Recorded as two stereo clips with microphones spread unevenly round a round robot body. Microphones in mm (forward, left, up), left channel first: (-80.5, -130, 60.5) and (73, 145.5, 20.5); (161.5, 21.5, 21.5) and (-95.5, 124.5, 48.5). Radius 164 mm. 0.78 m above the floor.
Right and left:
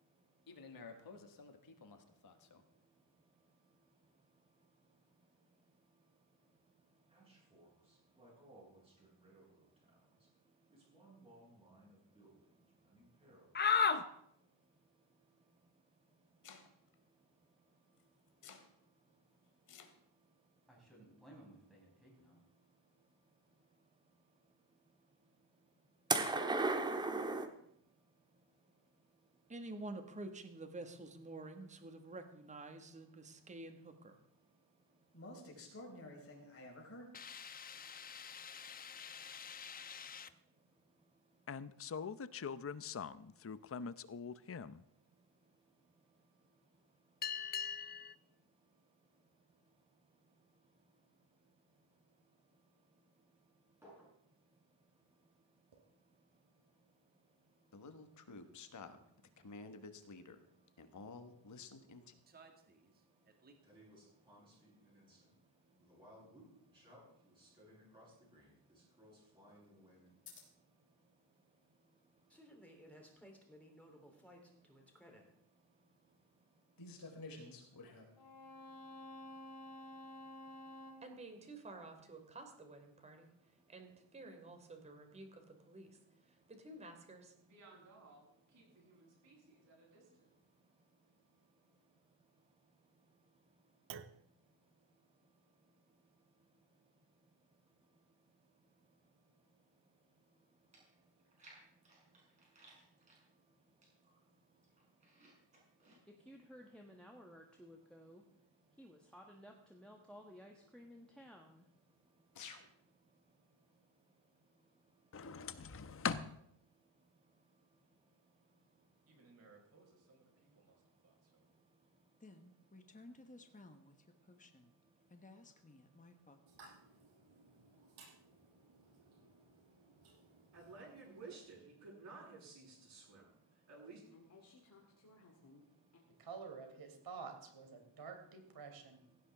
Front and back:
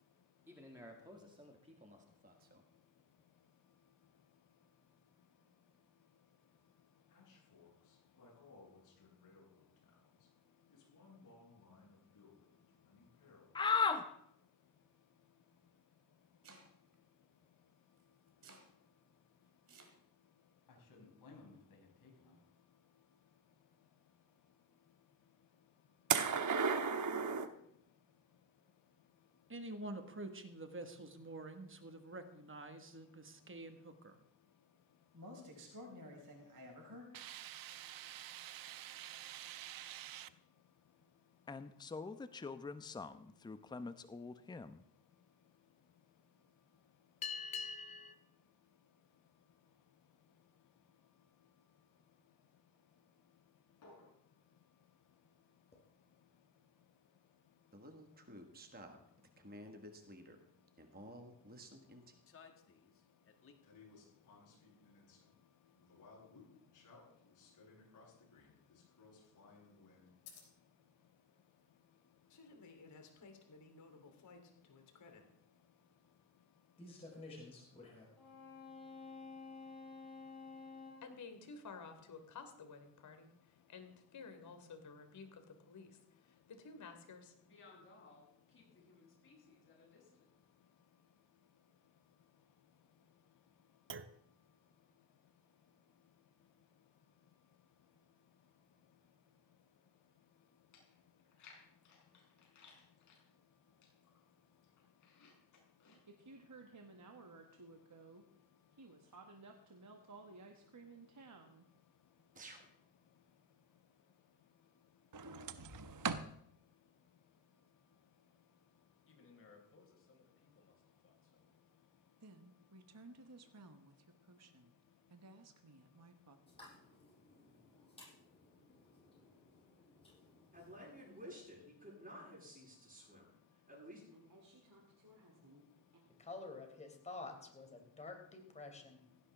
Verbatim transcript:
Even in Mariposa, some of the people must have thought so. Ash Forks, like all Western Railroad towns, is one long line of buildings running parallel. Ah! I shouldn't blame them if they had taken them. Anyone approaching the vessel's moorings would have recognized the Biscayan hooker. Most extraordinary thing I ever heard. And so the children sung through Clement's old hymn. The little troop stopped at the command of its leader, and all listened intently. Besides these, at least Teddy was upon his feet in an instant. With a wild whoop and shout, he was scudding across the green, his curls flying in the wind. Certainly, it has placed many notable flights to its credit. These definitions would have. And being too far off to accost the wedding party, and fearing also the rebuke of the police, the two maskers, beyond all, keep the human species at a distance. If you'd heard him an hour or two ago, he was hot enough to melt all the ice cream in town. Even in Mariposa, some of the people must have thought so. Then return to this realm with your potion and ask me at my father. Had Lanyard wished it, he could not have ceased to swim. At least. And as she talked to her husband, the color of his thoughts was a dark depression.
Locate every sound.
0.5 s a man speaking: 115° right, 2 m; by 2.7 s 150° right, 1.6 m
7.1 s a man speaking: 15° right, 8.5 m
13.6 s a shout: 75° right, 0.7 m
16.4 s chopping: 150° right, 1.6 m
20.7 s a man speaking: 30° right, 4.5 m
26.1 s a gunshot: 140° left, 1.1 m
29.5 s a man speaking: 120° left, 1.7 m
35.1 s a man speaking: 170° right, 4.5 m
37.1 s a hiss: 175° left, 0.5 m
41.5 s a man speaking: 85° right, 0.6 m
47.2 s a bell: 65° right, 0.7 m
53.8 s a clink: 20° right, 5.5 m
55.7 s a drawer: 45° left, 3 m
57.7 s a man speaking: 145° right, 1.5 m
62.3 s a man speaking: 5° left, 2 m
63.6 s a man speaking: 15° right, 10 m
70.3 s scissors: 65° right, 3.5 m
72.3 s a man speaking: 30° right, 3.5 m
76.8 s a man speaking: 95° right, 4.5 m
78.2 s a violin: 110° right, 5.5 m
81.0 s a woman speaking: 10° right, 2.5 m
87.5 s a woman speaking: 20° left, 8.5 m
93.9 s a clunk: 115° left, 0.6 m
100.7 s chewing: 10° right, 6 m
106.1 s a woman speaking: 150° left, 1.3 m
112.3 s a gunshot: 140° right, 1.6 m
115.1 s a sliding door: 170° right, 0.7 m
119.1 s a man speaking: 15° left, 5 m
122.2 s a woman speaking: 175° left, 1.1 m
126.5 s a pop: 50° left, 7.5 m
130.5 s a woman speaking: 100° left, 9.5 m
134.1 s a woman speaking: 160° right, 2 m
136.1 s a woman speaking: 45° left, 3.5 m